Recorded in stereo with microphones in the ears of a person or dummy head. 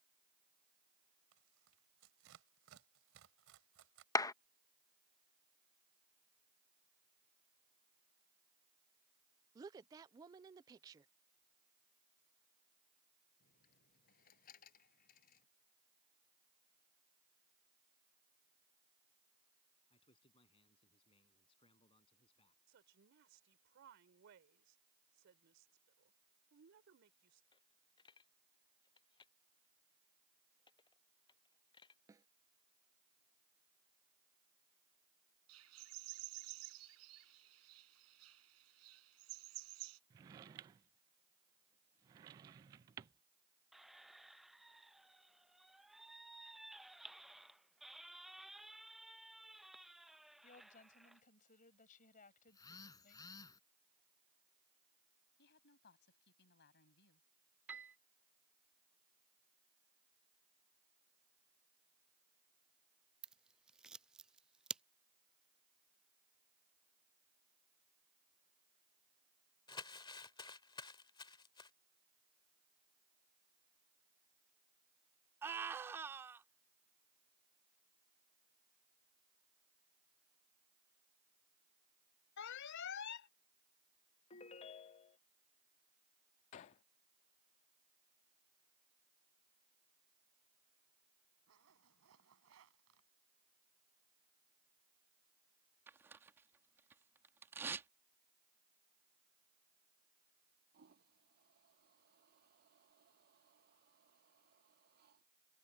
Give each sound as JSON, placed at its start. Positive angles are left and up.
{"t": 1.3, "sound": "tearing paper", "side_deg": -85}
{"t": 4.2, "sound": "a clap", "side_deg": 15}
{"t": 9.6, "sound": "a woman speaking", "side_deg": -25}
{"t": 13.4, "sound": "a dropped coin", "side_deg": 55}
{"t": 19.9, "sound": "a man speaking", "side_deg": 35}
{"t": 22.7, "sound": "a woman speaking", "side_deg": -55}
{"t": 27.5, "sound": "a dropped coin", "side_deg": 25}
{"t": 32.1, "sound": "a snare drum", "side_deg": -20}
{"t": 35.5, "sound": "a bird", "side_deg": -85}
{"t": 40.1, "sound": "a drawer", "side_deg": -25}
{"t": 43.7, "sound": "a squeak", "side_deg": -5}
{"t": 50.4, "sound": "a woman speaking", "side_deg": 45}
{"t": 52.5, "sound": "a phone buzzing", "side_deg": 25}
{"t": 55.4, "sound": "a woman speaking", "side_deg": 65}
{"t": 57.7, "sound": "a piano", "side_deg": -10}
{"t": 63.2, "sound": "scissors", "side_deg": -5}
{"t": 69.7, "sound": "crumpling", "side_deg": 20}
{"t": 75.4, "sound": "a scream", "side_deg": -10}
{"t": 82.4, "sound": "an alarm", "side_deg": 60}
{"t": 84.3, "sound": "a ringtone", "side_deg": 30}
{"t": 86.5, "sound": "a gunshot", "side_deg": 35}
{"t": 91.5, "sound": "a zipper", "side_deg": -80}
{"t": 95.9, "sound": "tearing paper", "side_deg": -10}
{"t": 100.7, "sound": "a toilet flushing", "side_deg": -60}